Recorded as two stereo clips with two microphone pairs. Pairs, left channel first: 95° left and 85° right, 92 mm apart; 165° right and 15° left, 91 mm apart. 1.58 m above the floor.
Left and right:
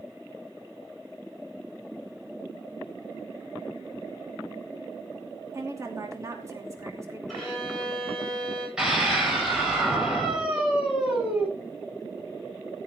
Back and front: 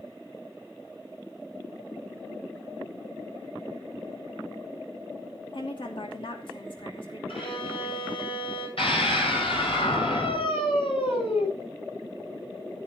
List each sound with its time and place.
5.5 s a woman speaking: 140° right, 2.5 m
7.3 s a violin: straight behind, 8 m
8.8 s a scream: 170° right, 9 m